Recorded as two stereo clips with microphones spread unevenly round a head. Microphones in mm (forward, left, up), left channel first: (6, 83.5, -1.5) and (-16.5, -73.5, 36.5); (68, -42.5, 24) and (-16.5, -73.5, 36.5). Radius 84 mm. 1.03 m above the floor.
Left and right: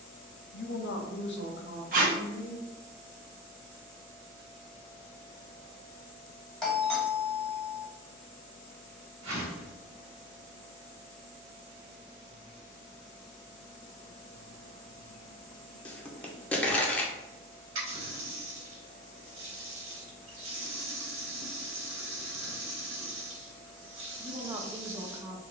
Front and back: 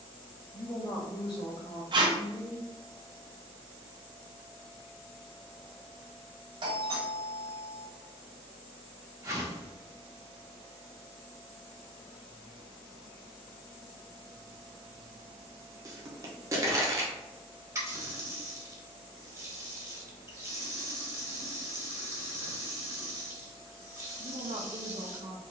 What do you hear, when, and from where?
0.5 s a woman speaking: 100° left, 0.8 m; by 2.6 s 55° left, 1.6 m
1.9 s tape being pulled: 135° right, 1.0 m
6.6 s a doorbell: 160° left, 1.0 m
9.2 s a whoosh: 100° right, 1.6 m
15.8 s a pop: 145° left, 0.7 m
17.8 s a running tap: 100° right, 1.9 m
24.2 s a woman speaking: 175° right, 0.7 m